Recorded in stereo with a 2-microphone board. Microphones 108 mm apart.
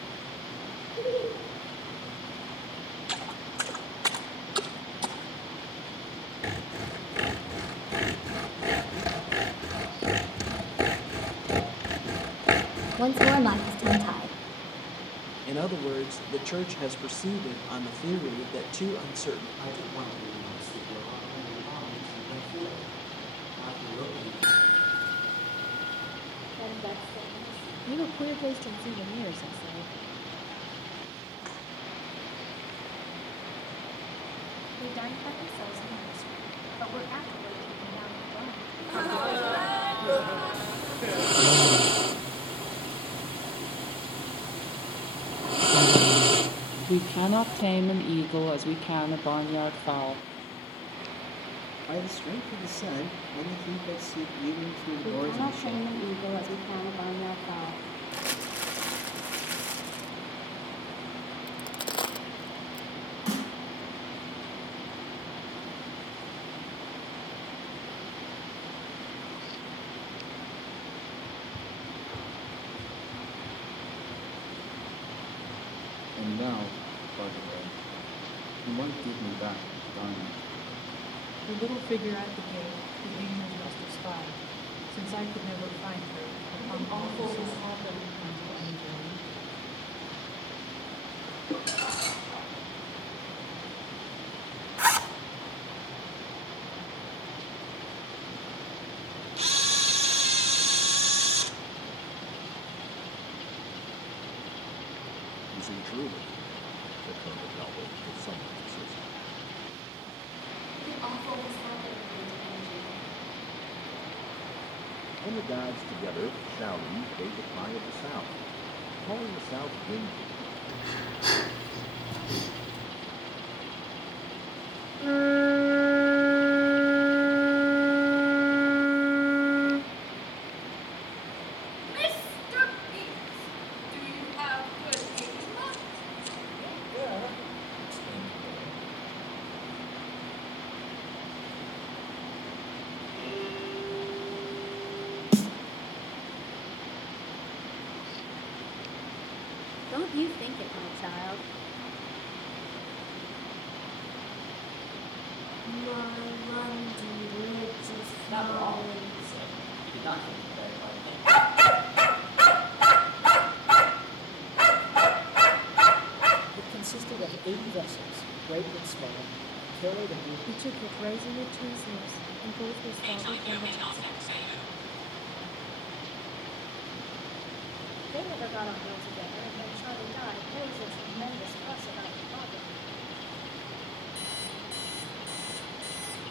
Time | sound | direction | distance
1.0 | laughter | 35° left (ahead or behind) | 3.5 m
3.1 | footsteps | 10° right (ahead or behind) | 1.3 m
6.4 | sawing | 35° right (ahead or behind) | 1.3 m
13.0 | a woman speaking | 50° right (ahead or behind) | 1.8 m
15.5 | a woman speaking | 5° left (ahead or behind) | 0.9 m
19.6 | a man speaking | 40° right (ahead or behind) | 9.5 m
24.4 | a chime | 50° right (ahead or behind) | 4.5 m
26.5 | a woman speaking | 60° right (ahead or behind) | 3.5 m
27.9 | a woman speaking | 35° left (ahead or behind) | 0.8 m
31.4 | chopping | 10° left (ahead or behind) | 7 m
34.8 | a woman speaking | 30° left (ahead or behind) | 2 m
38.8 | laughter | 20° right (ahead or behind) | 0.8 m
40.5 | snoring | 55° right (ahead or behind) | 0.9 m
46.9 | a woman speaking | 70° left (ahead or behind) | 0.5 m
51.9 | a man speaking | 65° left (ahead or behind) | 1.6 m
55.0 | a woman speaking | 55° left (ahead or behind) | 1.2 m
58.1 | crumpling | 15° right (ahead or behind) | 0.7 m
61.5 | a crack | 50° left (ahead or behind) | 0.5 m
63.3 | a snare drum | 35° right (ahead or behind) | 3.5 m
71.2 | running footsteps | 40° left (ahead or behind) | 4 m
76.2 | a man speaking | 65° right (ahead or behind) | 2.0 m
81.5 | a woman speaking | 5° left (ahead or behind) | 2 m
86.6 | a woman speaking | 55° right (ahead or behind) | 3.5 m
91.5 | crumpling | 45° left (ahead or behind) | 4 m
94.8 | a zipper | 15° right (ahead or behind) | 1.2 m
99.4 | a camera shutter | 70° right (ahead or behind) | 0.7 m
105.5 | a man speaking | 25° left (ahead or behind) | 1.0 m
110.7 | a woman speaking | 45° right (ahead or behind) | 8.5 m
115.2 | a man speaking | 20° left (ahead or behind) | 0.8 m
120.7 | breathing | 55° left (ahead or behind) | 2.5 m
125.0 | a flute | 15° right (ahead or behind) | 0.9 m
131.8 | a shout | centre (ahead or behind) | 3.5 m
134.9 | scissors | 20° left (ahead or behind) | 3.5 m
136.6 | a man speaking | 60° right (ahead or behind) | 4.5 m
143.2 | a violin | 5° right (ahead or behind) | 5.5 m
145.3 | a snare drum | 70° right (ahead or behind) | 1.0 m
149.9 | a woman speaking | 20° left (ahead or behind) | 0.8 m
155.7 | singing | 50° left (ahead or behind) | 1.9 m
158.2 | a man speaking | 45° right (ahead or behind) | 6 m
161.2 | a dog barking | 55° left (ahead or behind) | 1.0 m
166.6 | a man speaking | 55° right (ahead or behind) | 1.7 m
170.5 | a woman speaking | 15° right (ahead or behind) | 0.7 m
173.0 | whispering | 55° right (ahead or behind) | 3 m
178.1 | a woman speaking | 25° right (ahead or behind) | 3 m
184.2 | an alarm clock | 20° right (ahead or behind) | 2 m